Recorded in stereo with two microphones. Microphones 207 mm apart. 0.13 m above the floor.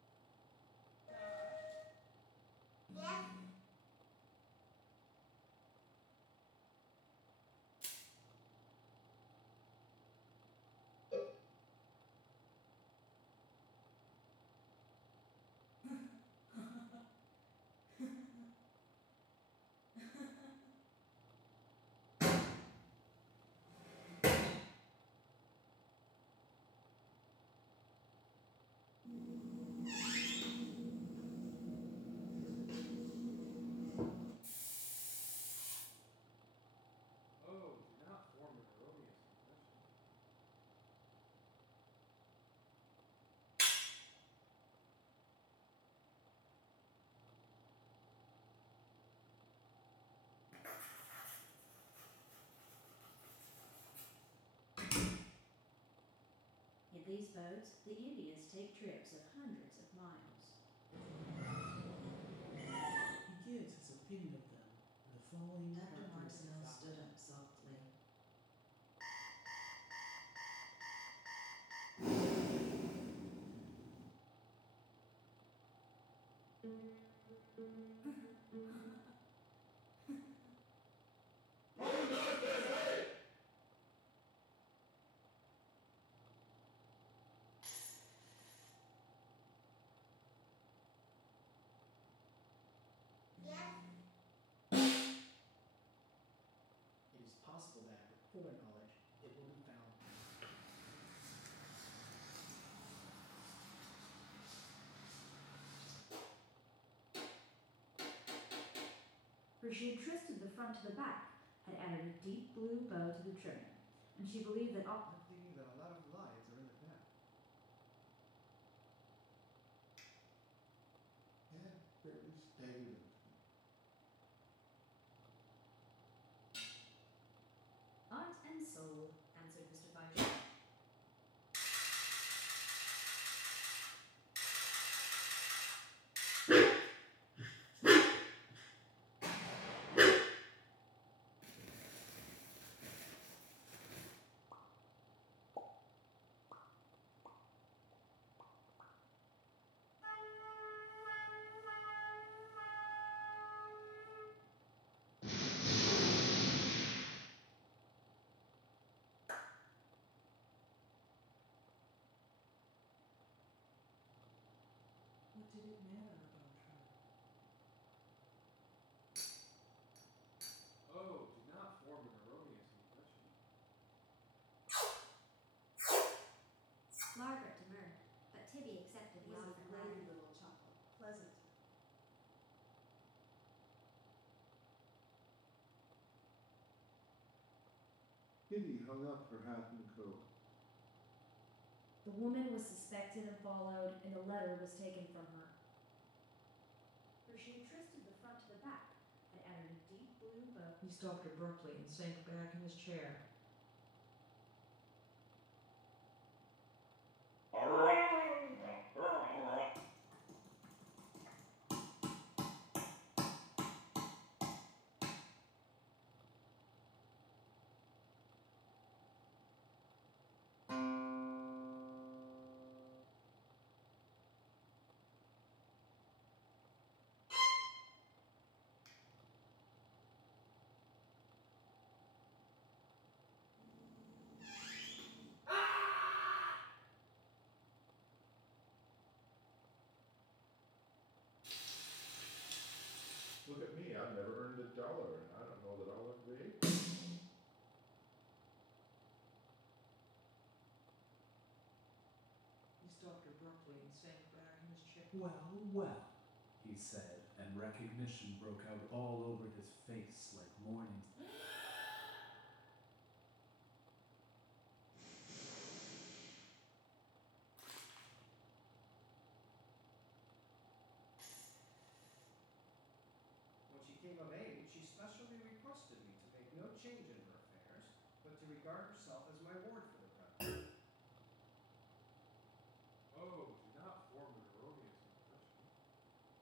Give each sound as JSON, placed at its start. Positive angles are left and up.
{"t": 1.1, "sound": "a dropped coin", "side_deg": 75, "distance_m": 0.9}
{"t": 2.9, "sound": "a child speaking", "side_deg": -10, "distance_m": 0.7}
{"t": 7.8, "sound": "crushing", "side_deg": -45, "distance_m": 0.5}
{"t": 11.1, "sound": "a cowbell", "side_deg": 30, "distance_m": 0.5}
{"t": 15.8, "sound": "laughter", "side_deg": 45, "distance_m": 1.8}
{"t": 22.2, "sound": "a door slam", "side_deg": -15, "distance_m": 1.4}
{"t": 29.1, "sound": "a squeak", "side_deg": -15, "distance_m": 0.9}
{"t": 34.4, "sound": "a hiss", "side_deg": 50, "distance_m": 1.9}
{"t": 37.4, "sound": "a man speaking", "side_deg": 55, "distance_m": 2.0}
{"t": 43.6, "sound": "breaking glass", "side_deg": -60, "distance_m": 1.4}
{"t": 50.5, "sound": "writing", "side_deg": 10, "distance_m": 1.2}
{"t": 54.8, "sound": "a door slam", "side_deg": 30, "distance_m": 0.8}
{"t": 56.9, "sound": "a woman speaking", "side_deg": 20, "distance_m": 1.5}
{"t": 60.9, "sound": "a squeak", "side_deg": -45, "distance_m": 1.1}
{"t": 63.3, "sound": "a woman speaking", "side_deg": 45, "distance_m": 1.4}
{"t": 65.7, "sound": "a woman speaking", "side_deg": 45, "distance_m": 2.5}
{"t": 69.0, "sound": "an alarm clock", "side_deg": 5, "distance_m": 0.7}
{"t": 72.0, "sound": "breathing", "side_deg": 5, "distance_m": 2.5}
{"t": 76.6, "sound": "a piano", "side_deg": -40, "distance_m": 0.6}
{"t": 78.0, "sound": "laughter", "side_deg": -5, "distance_m": 1.0}
{"t": 81.8, "sound": "a shout", "side_deg": 0, "distance_m": 2.0}
{"t": 87.6, "sound": "a dropped coin", "side_deg": 15, "distance_m": 2.5}
{"t": 93.4, "sound": "a child speaking", "side_deg": -50, "distance_m": 1.3}
{"t": 94.7, "sound": "a snare drum", "side_deg": 65, "distance_m": 2.0}
{"t": 97.1, "sound": "a man speaking", "side_deg": -25, "distance_m": 1.6}
{"t": 100.0, "sound": "footsteps", "side_deg": -40, "distance_m": 1.3}
{"t": 106.1, "sound": "a gunshot", "side_deg": -30, "distance_m": 1.8}
{"t": 109.6, "sound": "a woman speaking", "side_deg": -10, "distance_m": 1.1}
{"t": 115.0, "sound": "a man speaking", "side_deg": -25, "distance_m": 1.1}
{"t": 120.0, "sound": "a finger snap", "side_deg": 35, "distance_m": 1.4}
{"t": 121.5, "sound": "a man speaking", "side_deg": -35, "distance_m": 1.5}
{"t": 126.5, "sound": "dishes clattering", "side_deg": 25, "distance_m": 1.6}
{"t": 128.1, "sound": "a woman speaking", "side_deg": 20, "distance_m": 1.9}
{"t": 130.2, "sound": "a whoosh", "side_deg": -75, "distance_m": 0.6}
{"t": 131.5, "sound": "a camera shutter", "side_deg": -55, "distance_m": 2.5}
{"t": 136.5, "sound": "a dog barking", "side_deg": -10, "distance_m": 0.6}
{"t": 139.2, "sound": "an explosion", "side_deg": 65, "distance_m": 1.4}
{"t": 141.4, "sound": "crumpling", "side_deg": -70, "distance_m": 0.6}
{"t": 144.5, "sound": "a pop", "side_deg": 30, "distance_m": 0.6}
{"t": 150.0, "sound": "a flute", "side_deg": 15, "distance_m": 0.7}
{"t": 155.2, "sound": "an explosion", "side_deg": 70, "distance_m": 0.7}
{"t": 159.3, "sound": "a clap", "side_deg": -50, "distance_m": 2.0}
{"t": 165.3, "sound": "a woman speaking", "side_deg": -40, "distance_m": 1.6}
{"t": 169.2, "sound": "a clink", "side_deg": -60, "distance_m": 1.3}
{"t": 170.9, "sound": "a man speaking", "side_deg": 40, "distance_m": 2.0}
{"t": 174.7, "sound": "tape being pulled", "side_deg": 30, "distance_m": 0.6}
{"t": 177.2, "sound": "a woman speaking", "side_deg": -5, "distance_m": 1.1}
{"t": 179.2, "sound": "a woman speaking", "side_deg": -20, "distance_m": 1.7}
{"t": 188.5, "sound": "a man speaking", "side_deg": 15, "distance_m": 2.0}
{"t": 192.1, "sound": "a woman speaking", "side_deg": -45, "distance_m": 1.5}
{"t": 197.3, "sound": "a woman speaking", "side_deg": 10, "distance_m": 2.5}
{"t": 200.8, "sound": "a woman speaking", "side_deg": -10, "distance_m": 1.4}
{"t": 207.5, "sound": "a dog barking", "side_deg": 35, "distance_m": 1.2}
{"t": 209.8, "sound": "typing on a keyboard", "side_deg": -30, "distance_m": 1.5}
{"t": 220.7, "sound": "a guitar", "side_deg": -10, "distance_m": 1.4}
{"t": 227.3, "sound": "a violin", "side_deg": 25, "distance_m": 1.3}
{"t": 228.8, "sound": "a finger snap", "side_deg": -20, "distance_m": 1.1}
{"t": 233.5, "sound": "a squeak", "side_deg": 80, "distance_m": 2.5}
{"t": 235.5, "sound": "a scream", "side_deg": -20, "distance_m": 1.6}
{"t": 241.4, "sound": "frying", "side_deg": -75, "distance_m": 0.9}
{"t": 243.5, "sound": "a man speaking", "side_deg": -35, "distance_m": 1.7}
{"t": 246.6, "sound": "a snare drum", "side_deg": -10, "distance_m": 1.2}
{"t": 252.8, "sound": "a woman speaking", "side_deg": 60, "distance_m": 2.5}
{"t": 255.1, "sound": "a man speaking", "side_deg": 20, "distance_m": 1.3}
{"t": 261.2, "sound": "breathing", "side_deg": -5, "distance_m": 1.6}
{"t": 264.9, "sound": "an explosion", "side_deg": 45, "distance_m": 1.3}
{"t": 267.6, "sound": "crumpling", "side_deg": -5, "distance_m": 0.8}
{"t": 271.2, "sound": "a dropped coin", "side_deg": -15, "distance_m": 2.0}
{"t": 273.7, "sound": "a man speaking", "side_deg": -50, "distance_m": 2.0}
{"t": 280.4, "sound": "a clunk", "side_deg": -10, "distance_m": 2.0}
{"t": 283.1, "sound": "a man speaking", "side_deg": 0, "distance_m": 1.9}